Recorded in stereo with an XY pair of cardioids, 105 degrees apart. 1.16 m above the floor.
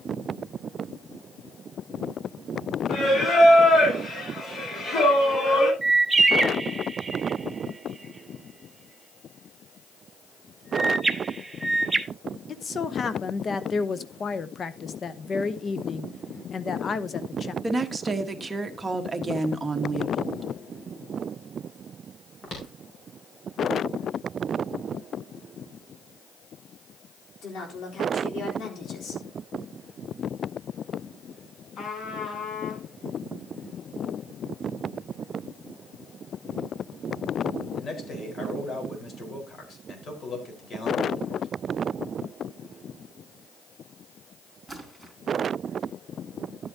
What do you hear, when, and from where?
2.9 s singing: 45° left, 9 m
5.8 s a bird: 20° right, 1.0 m
12.5 s a woman speaking: 40° left, 0.8 m
17.6 s a woman speaking: 25° right, 1.4 m
22.4 s footsteps: 45° left, 5 m
27.4 s a woman speaking: 60° left, 3.5 m
31.8 s a trumpet: 55° left, 3.5 m
37.8 s a man speaking: 40° left, 4.5 m
44.7 s a splash: 5° left, 3.5 m